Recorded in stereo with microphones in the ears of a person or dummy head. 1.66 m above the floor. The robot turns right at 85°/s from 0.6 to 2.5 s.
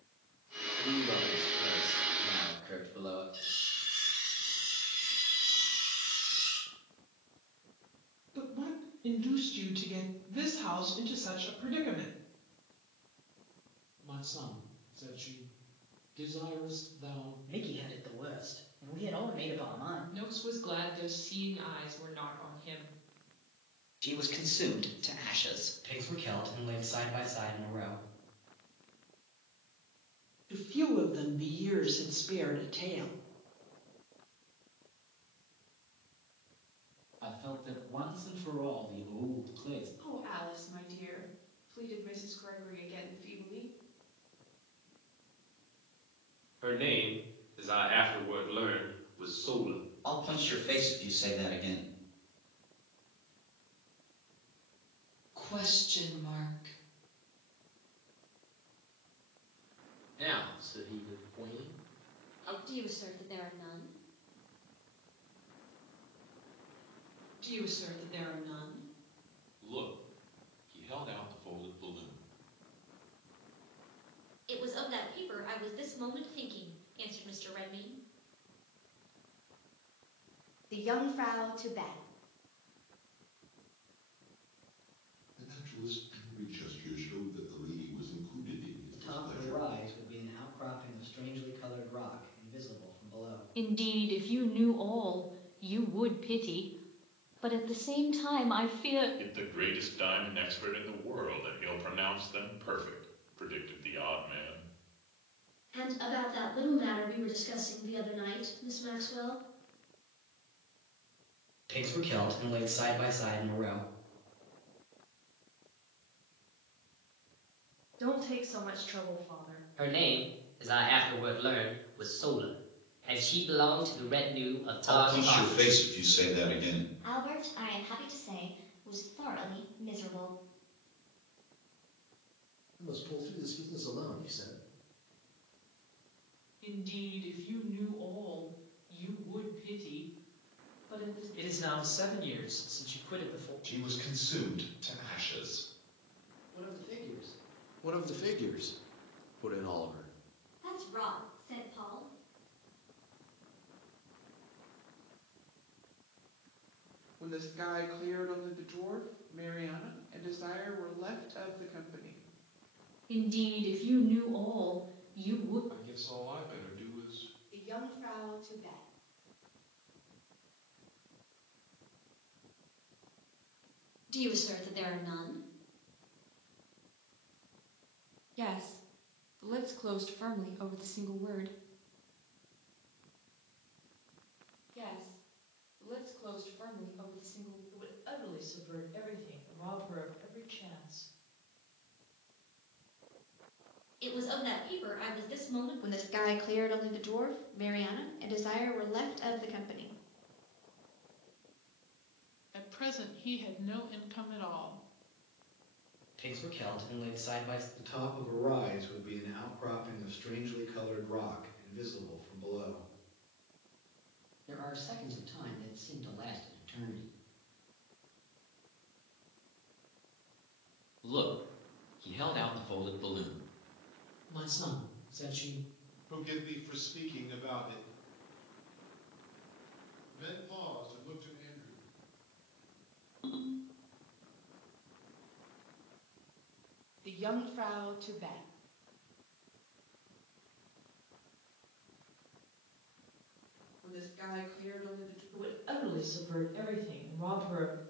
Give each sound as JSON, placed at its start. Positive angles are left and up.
{"t": 0.8, "sound": "a man speaking", "azimuth_deg": -155, "distance_m": 1.4}
{"t": 3.3, "sound": "cutlery clinking", "side_deg": 25, "distance_m": 1.5}
{"t": 8.3, "sound": "a woman speaking", "side_deg": -25, "distance_m": 0.8}
{"t": 14.0, "sound": "a man speaking", "side_deg": -10, "distance_m": 1.2}
{"t": 17.5, "sound": "a man speaking", "side_deg": -15, "distance_m": 0.7}
{"t": 20.1, "sound": "a woman speaking", "side_deg": -25, "distance_m": 1.0}
{"t": 24.0, "sound": "a man speaking", "side_deg": 50, "distance_m": 0.8}
{"t": 25.8, "sound": "a man speaking", "side_deg": -30, "distance_m": 1.8}
{"t": 30.5, "sound": "a woman speaking", "side_deg": 0, "distance_m": 1.1}
{"t": 37.2, "sound": "a man speaking", "side_deg": -45, "distance_m": 1.5}
{"t": 40.0, "sound": "a woman speaking", "side_deg": 60, "distance_m": 1.0}
{"t": 46.6, "sound": "a man speaking", "side_deg": -35, "distance_m": 0.9}
{"t": 50.0, "sound": "a man speaking", "side_deg": 20, "distance_m": 2.0}
{"t": 55.4, "sound": "a woman speaking", "side_deg": 25, "distance_m": 1.1}
{"t": 60.2, "sound": "a man speaking", "side_deg": -20, "distance_m": 1.1}
{"t": 62.6, "sound": "a woman speaking", "side_deg": 15, "distance_m": 0.6}
{"t": 67.4, "sound": "a woman speaking", "side_deg": -25, "distance_m": 1.7}
{"t": 69.6, "sound": "a man speaking", "side_deg": -25, "distance_m": 1.0}
{"t": 74.5, "sound": "a woman speaking", "side_deg": -55, "distance_m": 1.0}
{"t": 80.7, "sound": "a woman speaking", "side_deg": 45, "distance_m": 0.6}
{"t": 85.4, "sound": "a man speaking", "side_deg": 65, "distance_m": 2.0}
{"t": 88.9, "sound": "a man speaking", "side_deg": 35, "distance_m": 2.5}
{"t": 93.5, "sound": "a woman speaking", "side_deg": 10, "distance_m": 0.6}
{"t": 99.2, "sound": "a man speaking", "side_deg": -30, "distance_m": 1.1}
{"t": 105.7, "sound": "a woman speaking", "side_deg": 65, "distance_m": 2.0}
{"t": 111.7, "sound": "a man speaking", "side_deg": -30, "distance_m": 1.8}
{"t": 118.0, "sound": "a woman speaking", "side_deg": -40, "distance_m": 0.7}
{"t": 119.8, "sound": "a man speaking", "side_deg": -70, "distance_m": 1.0}
{"t": 124.9, "sound": "a man speaking", "side_deg": 85, "distance_m": 1.8}
{"t": 127.0, "sound": "a woman speaking", "side_deg": 30, "distance_m": 1.0}
{"t": 132.8, "sound": "a man speaking", "side_deg": 45, "distance_m": 0.8}
{"t": 136.6, "sound": "a woman speaking", "side_deg": 55, "distance_m": 1.1}
{"t": 141.4, "sound": "a man speaking", "side_deg": 50, "distance_m": 0.8}
{"t": 143.6, "sound": "a man speaking", "side_deg": 30, "distance_m": 1.3}
{"t": 146.5, "sound": "a man speaking", "side_deg": 50, "distance_m": 2.0}
{"t": 147.8, "sound": "a man speaking", "side_deg": 65, "distance_m": 0.6}
{"t": 150.6, "sound": "a woman speaking", "side_deg": 50, "distance_m": 1.9}
{"t": 157.2, "sound": "a woman speaking", "side_deg": -20, "distance_m": 0.9}
{"t": 163.1, "sound": "a woman speaking", "side_deg": -55, "distance_m": 0.6}
{"t": 165.7, "sound": "a woman speaking", "side_deg": -20, "distance_m": 1.0}
{"t": 167.5, "sound": "a woman speaking", "side_deg": 40, "distance_m": 2.0}
{"t": 174.1, "sound": "a woman speaking", "side_deg": 85, "distance_m": 0.9}
{"t": 178.4, "sound": "a woman speaking", "side_deg": -50, "distance_m": 0.5}
{"t": 184.8, "sound": "a woman speaking", "side_deg": 45, "distance_m": 1.3}
{"t": 187.7, "sound": "a woman speaking", "side_deg": 65, "distance_m": 2.0}
{"t": 194.0, "sound": "a woman speaking", "side_deg": 35, "distance_m": 1.5}
{"t": 195.8, "sound": "a woman speaking", "side_deg": 75, "distance_m": 0.6}
{"t": 202.5, "sound": "a woman speaking", "side_deg": 75, "distance_m": 0.6}
{"t": 206.2, "sound": "a man speaking", "side_deg": 45, "distance_m": 0.7}
{"t": 207.8, "sound": "a man speaking", "side_deg": 45, "distance_m": 1.9}
{"t": 214.5, "sound": "a man speaking", "side_deg": -25, "distance_m": 1.4}
{"t": 221.0, "sound": "a man speaking", "side_deg": 60, "distance_m": 0.8}
{"t": 224.3, "sound": "a man speaking", "side_deg": 55, "distance_m": 1.8}
{"t": 226.1, "sound": "a man speaking", "side_deg": 35, "distance_m": 0.9}
{"t": 230.1, "sound": "a man speaking", "side_deg": 50, "distance_m": 2.5}
{"t": 233.2, "sound": "a ringtone", "side_deg": 25, "distance_m": 0.7}
{"t": 237.1, "sound": "a woman speaking", "side_deg": -30, "distance_m": 0.7}
{"t": 243.8, "sound": "a woman speaking", "side_deg": 70, "distance_m": 1.5}
{"t": 245.3, "sound": "a woman speaking", "side_deg": -30, "distance_m": 1.5}